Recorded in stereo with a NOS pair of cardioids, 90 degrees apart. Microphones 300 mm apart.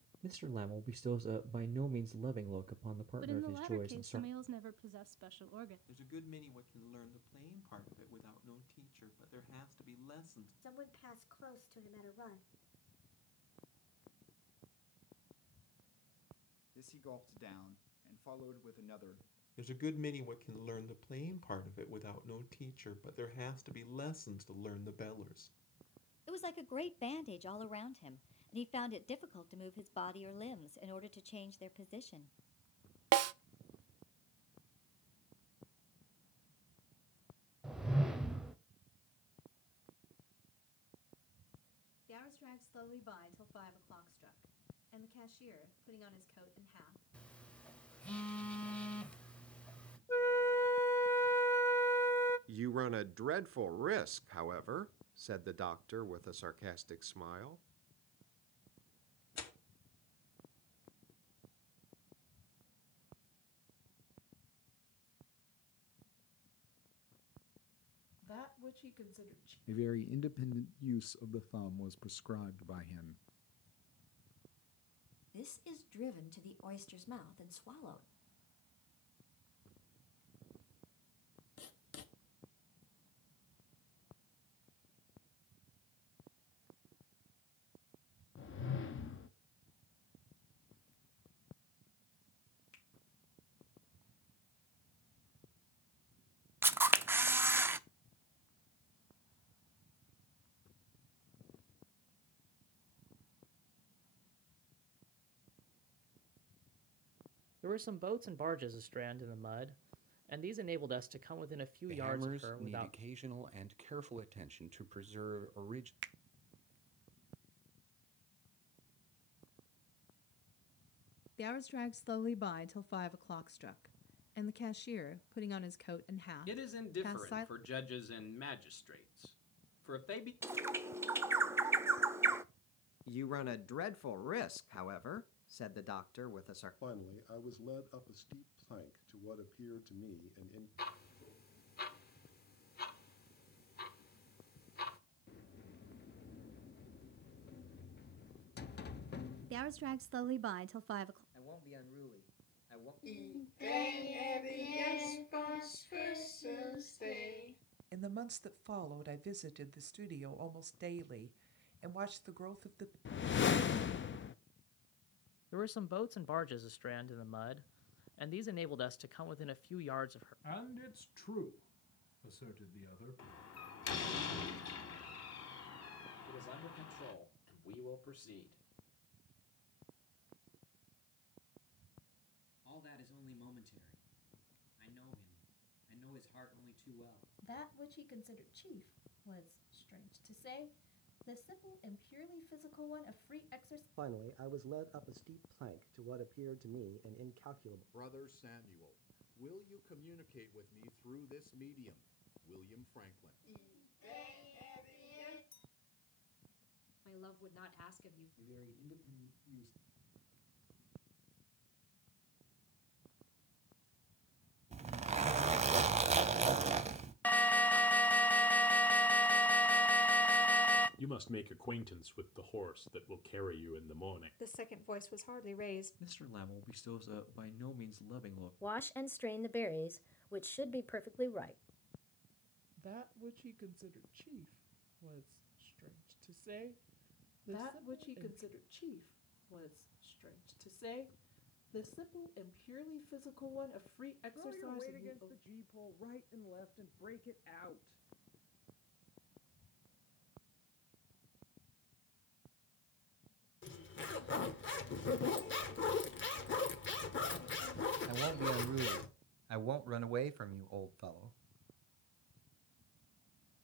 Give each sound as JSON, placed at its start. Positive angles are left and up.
{"t": 0.2, "sound": "a man speaking", "azimuth_deg": -25, "distance_m": 0.7}
{"t": 3.2, "sound": "a woman speaking", "azimuth_deg": -60, "distance_m": 0.6}
{"t": 5.9, "sound": "a man speaking", "azimuth_deg": 55, "distance_m": 1.5}
{"t": 10.6, "sound": "a woman speaking", "azimuth_deg": 55, "distance_m": 2.0}
{"t": 16.8, "sound": "a man speaking", "azimuth_deg": 65, "distance_m": 1.1}
{"t": 19.6, "sound": "a man speaking", "azimuth_deg": 30, "distance_m": 1.3}
{"t": 26.3, "sound": "a woman speaking", "azimuth_deg": 20, "distance_m": 0.7}
{"t": 33.1, "sound": "a snare drum", "azimuth_deg": -55, "distance_m": 0.6}
{"t": 37.6, "sound": "a whoosh", "azimuth_deg": 0, "distance_m": 0.9}
{"t": 42.1, "sound": "a woman speaking", "azimuth_deg": 55, "distance_m": 2.5}
{"t": 47.1, "sound": "a phone buzzing", "azimuth_deg": 5, "distance_m": 0.9}
{"t": 50.1, "sound": "a flute", "azimuth_deg": 10, "distance_m": 0.6}
{"t": 52.5, "sound": "a man speaking", "azimuth_deg": -45, "distance_m": 0.6}
{"t": 59.4, "sound": "tearing paper", "azimuth_deg": 60, "distance_m": 2.5}
{"t": 68.2, "sound": "a woman speaking", "azimuth_deg": 65, "distance_m": 2.5}
{"t": 69.7, "sound": "a man speaking", "azimuth_deg": 55, "distance_m": 0.6}
{"t": 75.3, "sound": "a woman speaking", "azimuth_deg": 65, "distance_m": 1.6}
{"t": 81.6, "sound": "writing", "azimuth_deg": 55, "distance_m": 1.2}
{"t": 88.4, "sound": "a whoosh", "azimuth_deg": 45, "distance_m": 1.0}
{"t": 92.7, "sound": "a finger snap", "azimuth_deg": 70, "distance_m": 2.5}
{"t": 96.6, "sound": "a camera shutter", "azimuth_deg": -10, "distance_m": 0.5}
{"t": 107.6, "sound": "a man speaking", "azimuth_deg": -30, "distance_m": 0.6}
{"t": 111.9, "sound": "a man speaking", "azimuth_deg": -25, "distance_m": 0.7}
{"t": 116.0, "sound": "a finger snap", "azimuth_deg": -40, "distance_m": 0.5}
{"t": 121.4, "sound": "a woman speaking", "azimuth_deg": 35, "distance_m": 0.5}
{"t": 126.5, "sound": "a man speaking", "azimuth_deg": 50, "distance_m": 1.6}
{"t": 130.4, "sound": "a bird", "azimuth_deg": -10, "distance_m": 0.7}
{"t": 133.1, "sound": "a man speaking", "azimuth_deg": 60, "distance_m": 0.8}
{"t": 136.8, "sound": "a man speaking", "azimuth_deg": 50, "distance_m": 1.2}
{"t": 140.8, "sound": "ticking", "azimuth_deg": 30, "distance_m": 1.2}
{"t": 145.3, "sound": "a sliding door", "azimuth_deg": 35, "distance_m": 0.8}
{"t": 149.5, "sound": "a woman speaking", "azimuth_deg": -50, "distance_m": 0.5}
{"t": 151.3, "sound": "a man speaking", "azimuth_deg": 45, "distance_m": 2.5}
{"t": 153.0, "sound": "singing", "azimuth_deg": 30, "distance_m": 1.2}
{"t": 157.9, "sound": "a woman speaking", "azimuth_deg": -35, "distance_m": 0.7}
{"t": 163.1, "sound": "a whoosh", "azimuth_deg": 40, "distance_m": 0.6}
{"t": 165.5, "sound": "a man speaking", "azimuth_deg": 55, "distance_m": 0.6}
{"t": 170.4, "sound": "a man speaking", "azimuth_deg": 30, "distance_m": 2.0}
{"t": 173.2, "sound": "a door slam", "azimuth_deg": 60, "distance_m": 3.0}
{"t": 176.3, "sound": "a man speaking", "azimuth_deg": 55, "distance_m": 2.0}
{"t": 182.7, "sound": "a man speaking", "azimuth_deg": 35, "distance_m": 3.0}
{"t": 187.4, "sound": "a woman speaking", "azimuth_deg": 35, "distance_m": 1.9}
{"t": 194.0, "sound": "a man speaking", "azimuth_deg": -60, "distance_m": 0.7}
{"t": 197.9, "sound": "a man speaking", "azimuth_deg": 30, "distance_m": 1.1}
{"t": 203.4, "sound": "singing", "azimuth_deg": 50, "distance_m": 2.0}
{"t": 205.5, "sound": "a clink", "azimuth_deg": 60, "distance_m": 2.5}
{"t": 207.1, "sound": "a woman speaking", "azimuth_deg": 50, "distance_m": 2.0}
{"t": 208.4, "sound": "a man speaking", "azimuth_deg": 60, "distance_m": 3.0}
{"t": 214.7, "sound": "a zipper", "azimuth_deg": -20, "distance_m": 0.8}
{"t": 217.2, "sound": "an alarm", "azimuth_deg": 5, "distance_m": 0.5}
{"t": 221.0, "sound": "a man speaking", "azimuth_deg": 20, "distance_m": 0.9}
{"t": 224.4, "sound": "a woman speaking", "azimuth_deg": 30, "distance_m": 1.2}
{"t": 226.0, "sound": "a man speaking", "azimuth_deg": 55, "distance_m": 1.2}
{"t": 228.6, "sound": "a woman speaking", "azimuth_deg": 5, "distance_m": 0.9}
{"t": 232.8, "sound": "a woman speaking", "azimuth_deg": -30, "distance_m": 0.7}
{"t": 237.5, "sound": "a woman speaking", "azimuth_deg": 60, "distance_m": 2.5}
{"t": 244.3, "sound": "a woman speaking", "azimuth_deg": 30, "distance_m": 0.7}
{"t": 253.6, "sound": "a zipper", "azimuth_deg": 40, "distance_m": 1.6}
{"t": 258.1, "sound": "a man speaking", "azimuth_deg": -65, "distance_m": 0.9}